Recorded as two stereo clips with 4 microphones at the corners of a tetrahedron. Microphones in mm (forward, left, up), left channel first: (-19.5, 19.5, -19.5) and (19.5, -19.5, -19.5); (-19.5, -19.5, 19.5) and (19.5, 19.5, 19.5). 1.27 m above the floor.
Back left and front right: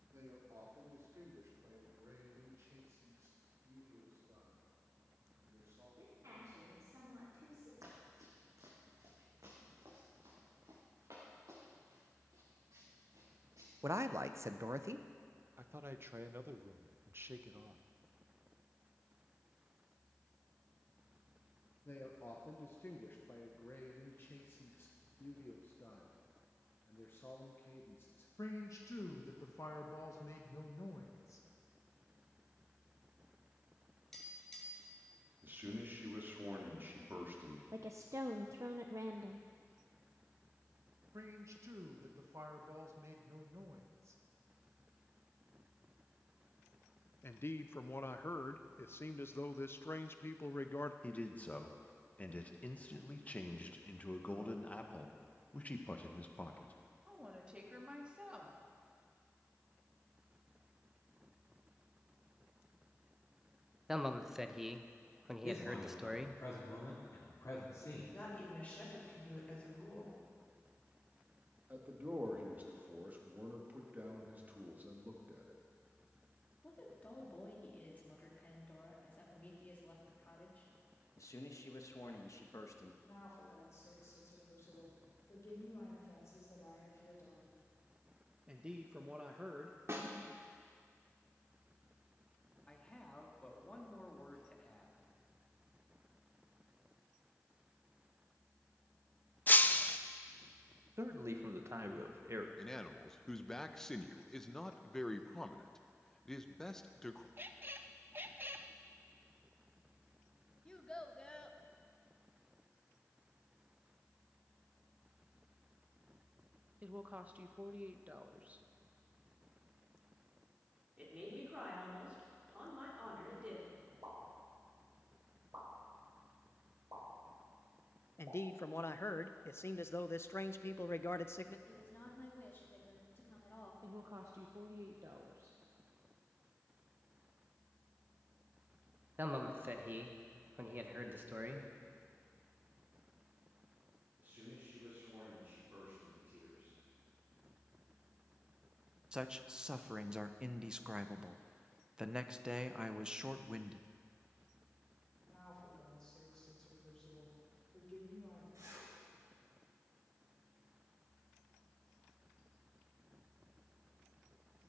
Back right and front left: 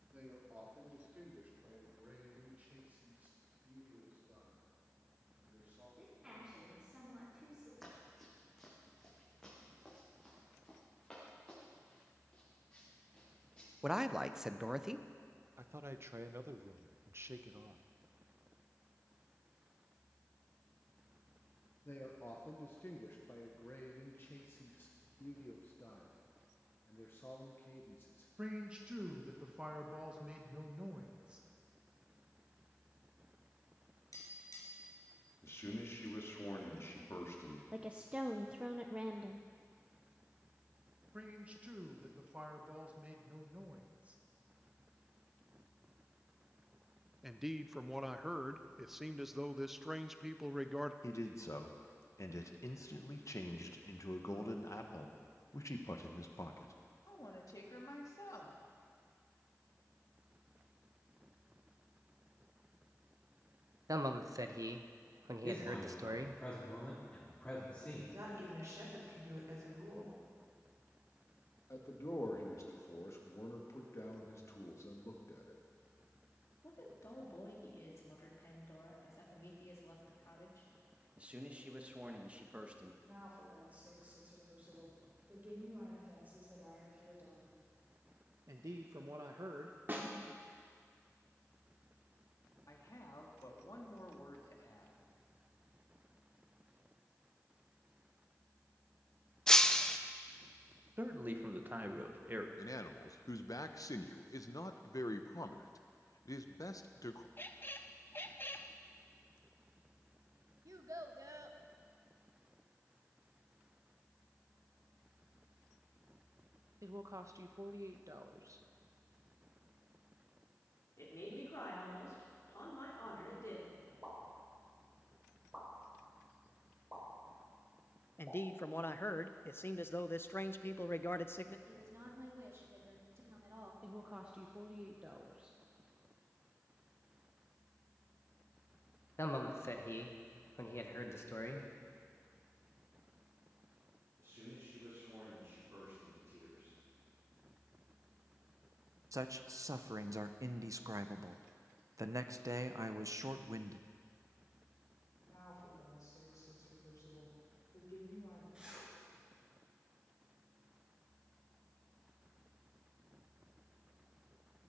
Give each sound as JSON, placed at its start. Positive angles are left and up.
{"t": 0.1, "sound": "a man speaking", "azimuth_deg": -20, "distance_m": 3.0}
{"t": 6.0, "sound": "a woman speaking", "azimuth_deg": -30, "distance_m": 4.0}
{"t": 7.8, "sound": "running footsteps", "azimuth_deg": -50, "distance_m": 4.0}
{"t": 13.8, "sound": "a man speaking", "azimuth_deg": -35, "distance_m": 0.7}
{"t": 15.6, "sound": "a man speaking", "azimuth_deg": 0, "distance_m": 0.7}
{"t": 21.9, "sound": "a man speaking", "azimuth_deg": 180, "distance_m": 1.1}
{"t": 28.4, "sound": "a man speaking", "azimuth_deg": 115, "distance_m": 1.4}
{"t": 34.1, "sound": "tapping", "azimuth_deg": -145, "distance_m": 4.0}
{"t": 35.4, "sound": "a man speaking", "azimuth_deg": -95, "distance_m": 2.0}
{"t": 37.7, "sound": "a woman speaking", "azimuth_deg": -25, "distance_m": 0.6}
{"t": 41.1, "sound": "a man speaking", "azimuth_deg": -20, "distance_m": 1.6}
{"t": 47.2, "sound": "a man speaking", "azimuth_deg": 125, "distance_m": 0.7}
{"t": 51.0, "sound": "a man speaking", "azimuth_deg": -165, "distance_m": 1.3}
{"t": 57.1, "sound": "a woman speaking", "azimuth_deg": -115, "distance_m": 2.0}
{"t": 63.9, "sound": "a man speaking", "azimuth_deg": 40, "distance_m": 0.8}
{"t": 65.4, "sound": "a man speaking", "azimuth_deg": 155, "distance_m": 4.0}
{"t": 68.1, "sound": "a woman speaking", "azimuth_deg": 70, "distance_m": 5.5}
{"t": 71.7, "sound": "a man speaking", "azimuth_deg": -105, "distance_m": 2.0}
{"t": 76.6, "sound": "a woman speaking", "azimuth_deg": -165, "distance_m": 2.0}
{"t": 81.2, "sound": "a man speaking", "azimuth_deg": 110, "distance_m": 1.2}
{"t": 83.0, "sound": "a woman speaking", "azimuth_deg": 105, "distance_m": 4.5}
{"t": 88.5, "sound": "a man speaking", "azimuth_deg": 25, "distance_m": 0.8}
{"t": 89.9, "sound": "a snare drum", "azimuth_deg": -10, "distance_m": 1.9}
{"t": 92.7, "sound": "a man speaking", "azimuth_deg": -150, "distance_m": 2.0}
{"t": 99.5, "sound": "breaking glass", "azimuth_deg": 155, "distance_m": 0.5}
{"t": 101.0, "sound": "a man speaking", "azimuth_deg": -10, "distance_m": 1.1}
{"t": 102.6, "sound": "a man speaking", "azimuth_deg": -145, "distance_m": 0.9}
{"t": 107.4, "sound": "a squeak", "azimuth_deg": -90, "distance_m": 0.7}
{"t": 110.7, "sound": "a child speaking", "azimuth_deg": 60, "distance_m": 0.9}
{"t": 116.8, "sound": "a woman speaking", "azimuth_deg": 20, "distance_m": 1.0}
{"t": 121.0, "sound": "a woman speaking", "azimuth_deg": -110, "distance_m": 3.0}
{"t": 124.0, "sound": "a pop", "azimuth_deg": -20, "distance_m": 5.5}
{"t": 128.2, "sound": "a man speaking", "azimuth_deg": 175, "distance_m": 0.6}
{"t": 131.7, "sound": "a woman speaking", "azimuth_deg": 85, "distance_m": 2.5}
{"t": 133.8, "sound": "a woman speaking", "azimuth_deg": -25, "distance_m": 0.9}
{"t": 139.2, "sound": "a man speaking", "azimuth_deg": -95, "distance_m": 1.3}
{"t": 144.2, "sound": "a man speaking", "azimuth_deg": 5, "distance_m": 4.5}
{"t": 149.1, "sound": "a man speaking", "azimuth_deg": 30, "distance_m": 0.7}
{"t": 155.3, "sound": "a woman speaking", "azimuth_deg": -145, "distance_m": 5.0}
{"t": 158.5, "sound": "a zipper", "azimuth_deg": -30, "distance_m": 4.0}